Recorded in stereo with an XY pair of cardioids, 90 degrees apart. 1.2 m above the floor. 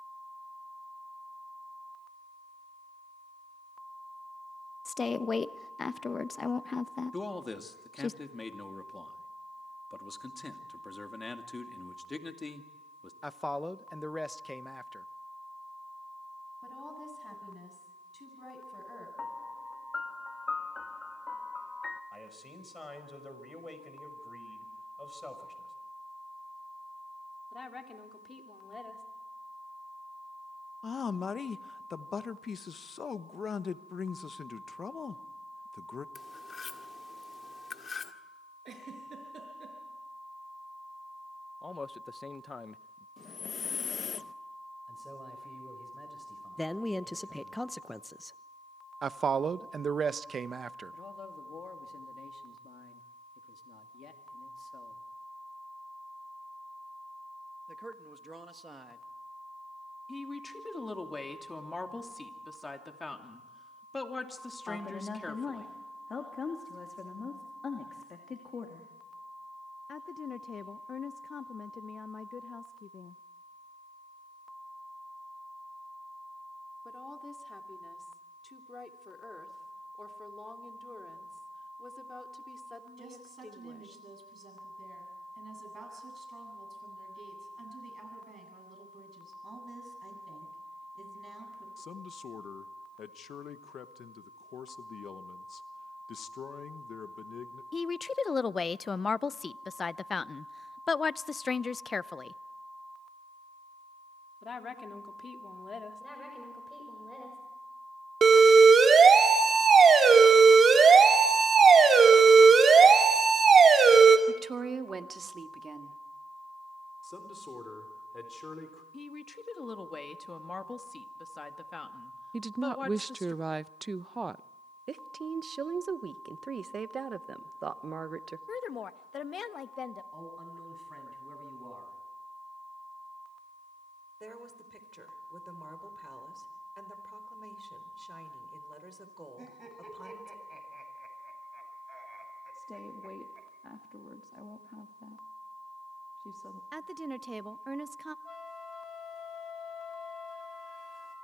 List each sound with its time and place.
4.8 s a woman speaking: 35° left, 1.0 m
7.1 s a man speaking: 25° left, 2 m
13.2 s a man speaking: 10° left, 0.8 m
16.6 s a woman speaking: 25° left, 9.5 m
19.2 s a piano: 30° left, 1.4 m
22.1 s a man speaking: 20° left, 5.5 m
27.5 s a woman speaking: 35° left, 3.5 m
30.8 s a woman speaking: 45° left, 1.1 m
36.1 s cutlery clinking: 40° left, 1.9 m
38.6 s a giggle: 60° right, 7 m
41.6 s a man speaking: 30° left, 0.8 m
43.2 s breathing: 50° left, 0.8 m
44.9 s a man speaking: 10° right, 5 m
46.6 s a man speaking: 10° left, 0.8 m
49.0 s a man speaking: 50° right, 0.7 m
50.9 s a man speaking: 65° left, 3 m
57.7 s a man speaking: 25° right, 1.9 m
60.1 s a woman speaking: 20° left, 3 m
64.7 s a woman speaking: 50° left, 3 m
69.9 s a woman speaking: 55° left, 0.8 m
76.8 s a woman speaking: 30° left, 3 m
83.0 s a woman speaking: 50° right, 8 m
89.4 s a woman speaking: 45° right, 8 m
91.8 s a man speaking: 70° left, 1.1 m
97.7 s a woman speaking: 35° left, 0.6 m
104.4 s a woman speaking: 45° left, 2.5 m
106.0 s a woman speaking: 10° left, 6 m
108.2 s a siren: 50° right, 3 m
114.3 s a woman speaking: 45° right, 1.8 m
117.0 s a man speaking: 35° left, 4 m
118.9 s a woman speaking: 30° left, 1.8 m
122.3 s a woman speaking: 25° right, 0.5 m
124.9 s a woman speaking: 50° right, 0.9 m
128.5 s a woman speaking: 60° left, 1.1 m
130.1 s a man speaking: 5° right, 8.5 m
134.2 s a woman speaking: 15° right, 4 m
139.4 s laughter: 30° right, 8 m
142.5 s a woman speaking: 20° left, 1.7 m
146.7 s a woman speaking: 20° right, 0.8 m
148.2 s a flute: 50° left, 5 m